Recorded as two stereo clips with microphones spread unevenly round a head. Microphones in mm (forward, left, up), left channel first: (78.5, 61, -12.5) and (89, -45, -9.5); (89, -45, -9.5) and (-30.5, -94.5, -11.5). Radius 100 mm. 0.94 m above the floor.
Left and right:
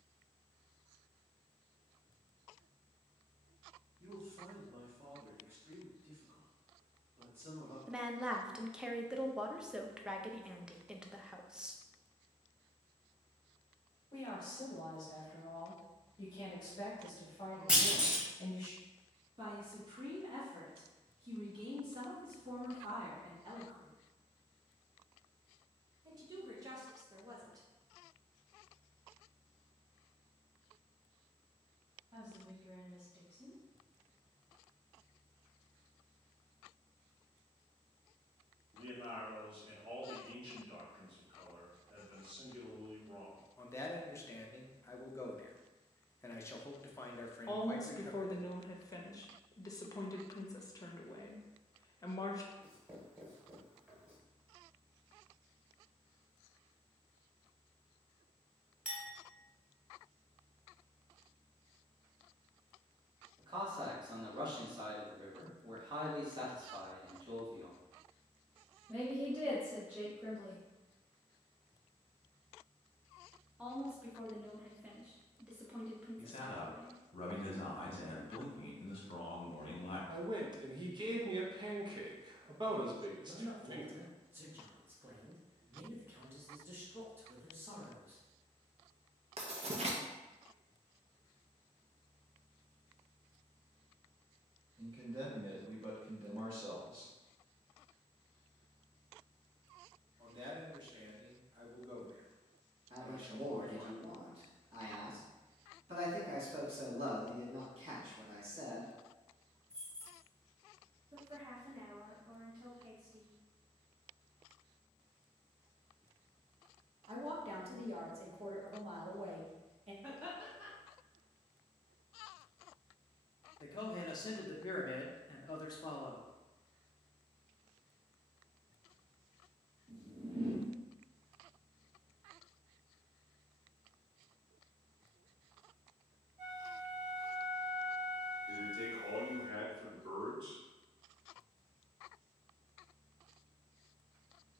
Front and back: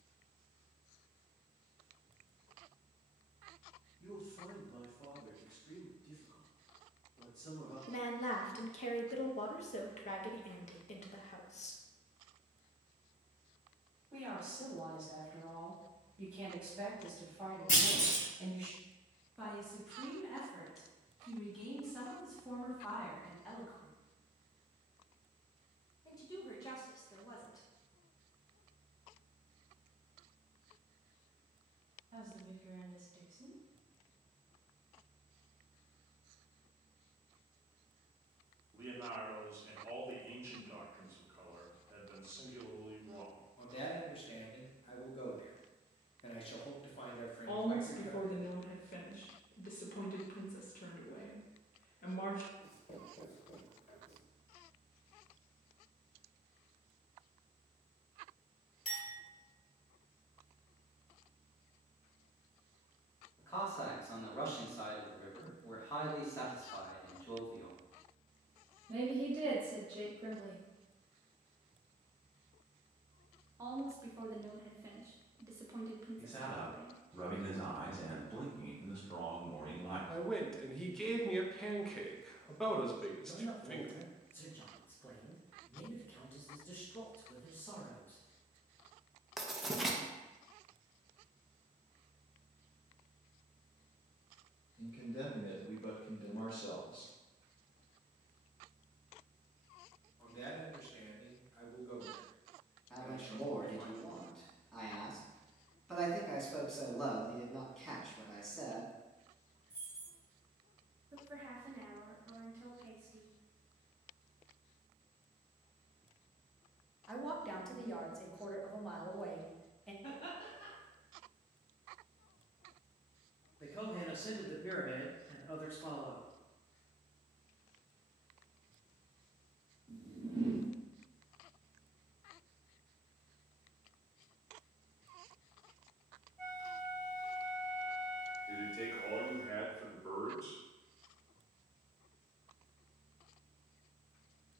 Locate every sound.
4.0 s a man speaking: 25° right, 1.0 m
7.9 s a woman speaking: straight ahead, 0.6 m
14.1 s a woman speaking: 125° left, 1.0 m
17.7 s a clunk: straight ahead, 1.6 m
19.4 s a woman speaking: 70° right, 1.1 m
26.1 s a woman speaking: 35° right, 0.7 m
32.1 s a woman speaking: 135° right, 1.4 m
38.7 s a man speaking: 95° right, 1.1 m
43.6 s a man speaking: 45° left, 0.5 m
47.5 s a woman speaking: 40° left, 0.7 m
52.6 s writing: 5° right, 1.9 m
58.9 s a clink: 5° right, 1.9 m
63.4 s a man speaking: 45° right, 1.5 m
68.9 s a woman speaking: 160° right, 0.9 m
73.6 s a woman speaking: 150° right, 0.6 m
76.2 s a man speaking: 100° left, 1.0 m
80.1 s a man speaking: 65° right, 0.7 m
83.2 s a man speaking: 35° right, 0.8 m
89.4 s writing: 70° right, 0.6 m
94.8 s a man speaking: 35° right, 1.2 m
100.2 s a man speaking: 45° right, 1.6 m
102.9 s a man speaking: 60° right, 1.8 m
109.7 s keys jangling: 50° right, 1.6 m
111.1 s a woman speaking: 100° right, 0.7 m
117.1 s a woman speaking: 65° right, 1.0 m
120.0 s laughter: 15° right, 0.9 m
123.6 s a man speaking: 90° left, 0.5 m
129.9 s a whoosh: 110° right, 0.8 m
136.4 s a flute: 55° right, 1.6 m
138.5 s a man speaking: 45° right, 1.8 m